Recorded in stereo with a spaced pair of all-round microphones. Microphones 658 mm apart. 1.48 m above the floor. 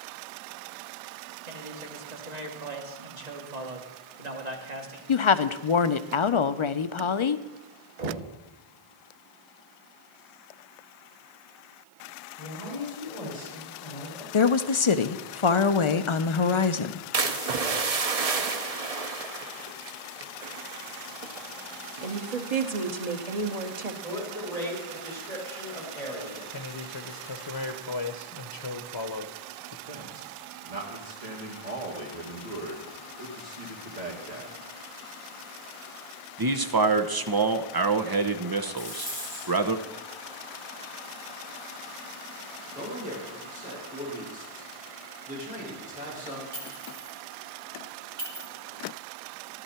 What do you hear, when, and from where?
1.5 s a man speaking: 85° right, 1.9 m
5.1 s a woman speaking: 50° left (ahead or behind), 0.6 m
8.0 s knocking: 85° right, 1.5 m
12.4 s a woman speaking: 60° left (ahead or behind), 5.5 m
14.3 s a woman speaking: 50° left (ahead or behind), 0.7 m
17.1 s a splash: 60° right (ahead or behind), 0.9 m
22.0 s a woman speaking: 70° right (ahead or behind), 1.2 m
24.0 s a man speaking: 65° left (ahead or behind), 4.5 m
26.5 s a man speaking: 45° left (ahead or behind), 0.7 m
29.9 s a man speaking: 75° right (ahead or behind), 2.5 m
36.4 s a man speaking: 35° right (ahead or behind), 0.8 m
38.8 s a rattle: 10° left (ahead or behind), 6.5 m
42.7 s a man speaking: 10° right (ahead or behind), 5.5 m
46.5 s a clink: 80° right, 2.5 m